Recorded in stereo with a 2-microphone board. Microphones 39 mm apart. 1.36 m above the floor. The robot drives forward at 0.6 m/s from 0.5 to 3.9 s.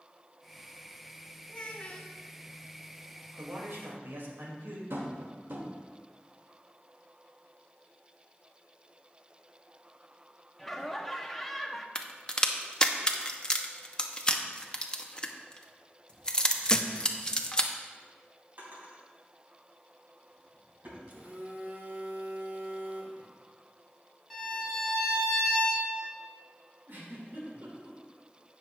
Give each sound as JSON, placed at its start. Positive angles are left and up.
{"t": 1.5, "sound": "a child speaking", "side_deg": 30, "distance_m": 1.3}
{"t": 3.4, "sound": "a man speaking", "side_deg": -65, "distance_m": 3.0}
{"t": 4.9, "sound": "tapping", "side_deg": -75, "distance_m": 2.5}
{"t": 10.6, "sound": "laughter", "side_deg": 5, "distance_m": 0.9}
{"t": 11.9, "sound": "a crack", "side_deg": 20, "distance_m": 0.7}
{"t": 16.7, "sound": "a thud", "side_deg": 20, "distance_m": 0.6}
{"t": 18.6, "sound": "a drawer", "side_deg": -45, "distance_m": 4.5}
{"t": 21.1, "sound": "a phone buzzing", "side_deg": -55, "distance_m": 1.6}
{"t": 24.3, "sound": "a violin", "side_deg": 10, "distance_m": 2.0}
{"t": 26.9, "sound": "a giggle", "side_deg": -60, "distance_m": 2.0}